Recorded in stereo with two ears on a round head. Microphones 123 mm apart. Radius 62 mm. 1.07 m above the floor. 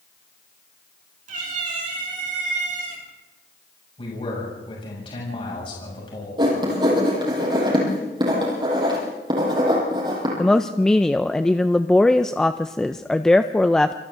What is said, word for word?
We were within ten miles of the pole. The most menial and even laborious offices are therefore left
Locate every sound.
1.3 s a cat meowing: 65° right (ahead or behind), 6.5 m; by 3.0 s 60° right (ahead or behind), 5 m
4.0 s a man speaking: 40° left (ahead or behind), 7.5 m
6.4 s writing: 35° right (ahead or behind), 8 m
10.4 s a woman speaking: 5° left (ahead or behind), 0.5 m